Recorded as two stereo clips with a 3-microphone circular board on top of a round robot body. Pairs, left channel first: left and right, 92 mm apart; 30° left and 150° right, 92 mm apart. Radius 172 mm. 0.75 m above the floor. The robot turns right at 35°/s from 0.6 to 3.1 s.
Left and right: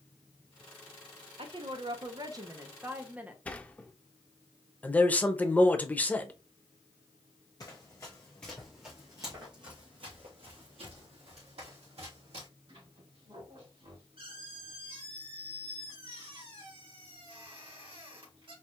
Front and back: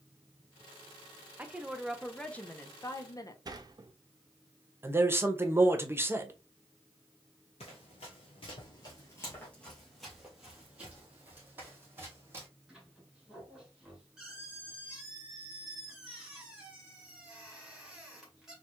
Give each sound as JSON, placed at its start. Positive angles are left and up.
{"t": 1.4, "sound": "a woman speaking", "azimuth_deg": -80, "distance_m": 0.9}
{"t": 3.5, "sound": "a sliding door", "azimuth_deg": 165, "distance_m": 0.6}
{"t": 4.8, "sound": "a man speaking", "azimuth_deg": 155, "distance_m": 1.0}
{"t": 7.6, "sound": "running footsteps", "azimuth_deg": 35, "distance_m": 1.2}
{"t": 12.7, "sound": "a squeak", "azimuth_deg": -65, "distance_m": 2.0}